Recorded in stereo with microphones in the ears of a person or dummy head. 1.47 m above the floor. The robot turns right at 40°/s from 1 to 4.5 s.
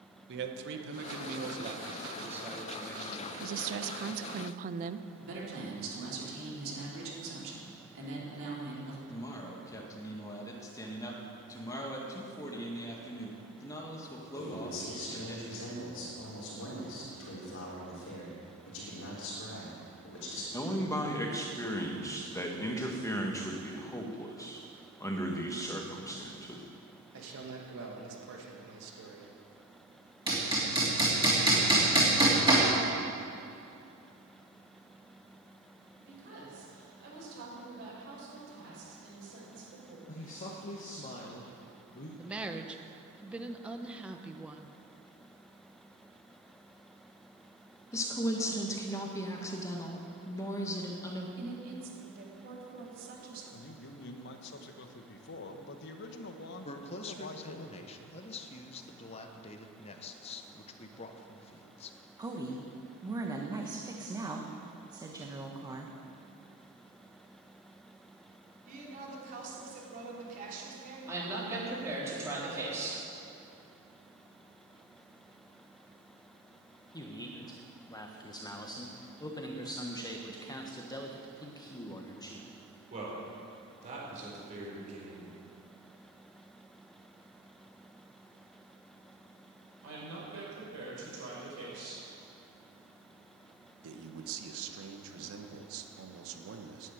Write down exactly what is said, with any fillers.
We had three pemmican beans left. There's a stress consequent upon them. Better plans to ascertain his average consumption, and then allow him. Tomorrow, Captain Nemo added, standing up. Tomorrow at two forty in the afternoon, the Nautilus will float off. Sister that resembles almost oneness to the flower on the ferry, which you cannot describe, which is knowing by experience that interference would be hopeless under these circumstances. I shall not dwell on this portion of my story. Because I was talking about household tasks in a sentence before. He softly smiled. The marriage had been an unhappy one. This coincidence cannot be accidental, nor is it an unavoidable. Before, but the original one. For a closer examination, let us use the dilapidated nests which we brought from the fields. Odie, we're in a nice fix now, said General Karn. Do you know the houseless that grow in the pastures there? I am not yet prepared to try the case. You needn't, laughed Miss Malison, opening her sunshade which cast a delicate pink hue on her cheek. Well, that was at the very beginning. I am not yet prepared to try the case. Yet you would see a strange resemblance, almost oneness,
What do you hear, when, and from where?
0.3 s a man speaking: 65° right, 1.4 m; by 3.3 s 30° left, 1.4 m
3.4 s a woman speaking: 90° right, 0.7 m; by 5.1 s 45° right, 0.7 m
5.2 s a man speaking: 75° right (ahead or behind), 3.5 m
9.1 s a man speaking: 20° left (ahead or behind), 1.8 m
14.3 s a man speaking: 80° left, 3.5 m
20.5 s a man speaking: 20° left (ahead or behind), 1.5 m
27.1 s a man speaking: 80° right, 2 m
30.3 s hammering: 25° right (ahead or behind), 3 m
36.0 s a woman speaking: 60° right (ahead or behind), 5.5 m
40.1 s a man speaking: 40° left (ahead or behind), 1.2 m
42.2 s a woman speaking: 5° right (ahead or behind), 0.9 m
47.9 s a woman speaking: 15° left (ahead or behind), 1.5 m
51.4 s a woman speaking: 50° right (ahead or behind), 3 m
53.5 s a man speaking: 60° left (ahead or behind), 1.1 m
56.6 s a man speaking: 35° left (ahead or behind), 1.2 m
62.2 s a woman speaking: 20° right (ahead or behind), 1.0 m
68.7 s a woman speaking: 50° right (ahead or behind), 3.5 m
71.1 s a woman speaking: 15° right (ahead or behind), 4 m
76.9 s a man speaking: 20° left (ahead or behind), 1.1 m
82.9 s a man speaking: 40° right (ahead or behind), 4 m
89.8 s a woman speaking: 85° right, 6 m
93.8 s a man speaking: 80° right, 1.3 m